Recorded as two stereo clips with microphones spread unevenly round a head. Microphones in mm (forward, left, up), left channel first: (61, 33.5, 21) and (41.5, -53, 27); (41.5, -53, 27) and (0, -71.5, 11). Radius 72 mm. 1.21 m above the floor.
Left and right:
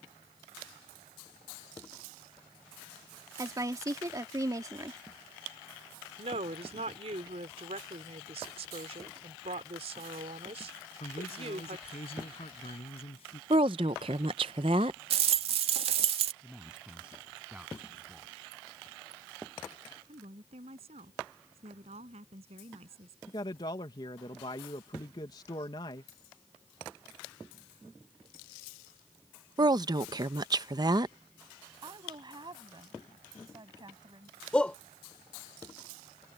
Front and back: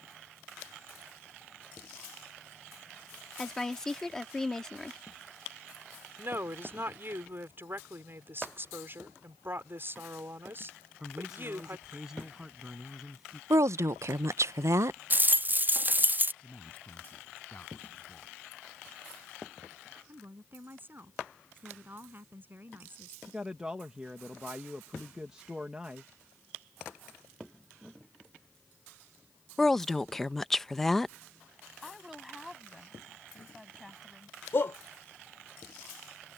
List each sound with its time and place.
3.4 s a woman speaking: 55° right
6.2 s a woman speaking: 115° right
11.0 s a man speaking: 120° left
13.5 s a woman speaking: 150° right
15.1 s a rattle: 110° right
16.4 s a man speaking: 25° right
20.1 s a woman speaking: 110° right
23.3 s a man speaking: 125° left
29.6 s a woman speaking: 60° right
31.8 s a woman speaking: 70° right
34.5 s a shout: straight ahead